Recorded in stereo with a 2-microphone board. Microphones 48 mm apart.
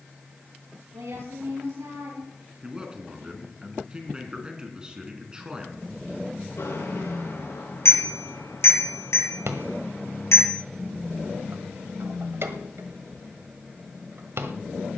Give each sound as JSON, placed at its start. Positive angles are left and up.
{"t": 0.9, "sound": "a woman speaking", "side_deg": -80, "distance_m": 8.0}
{"t": 2.6, "sound": "a man speaking", "side_deg": -15, "distance_m": 4.0}
{"t": 6.6, "sound": "a bicycle bell", "side_deg": 70, "distance_m": 7.5}
{"t": 9.4, "sound": "a rattle", "side_deg": -60, "distance_m": 1.5}